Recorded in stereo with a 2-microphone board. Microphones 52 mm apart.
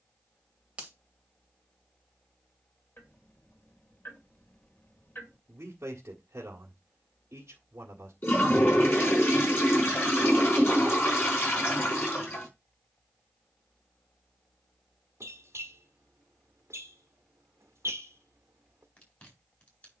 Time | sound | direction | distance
0.8 | a finger snap | 20° right (ahead or behind) | 2.5 m
3.0 | ticking | 40° left (ahead or behind) | 1.8 m
5.5 | a man speaking | 45° right (ahead or behind) | 1.8 m
8.2 | a toilet flushing | 45° left (ahead or behind) | 4 m
15.2 | a squeak | 60° right (ahead or behind) | 1.4 m
19.0 | chewing | 35° left (ahead or behind) | 4 m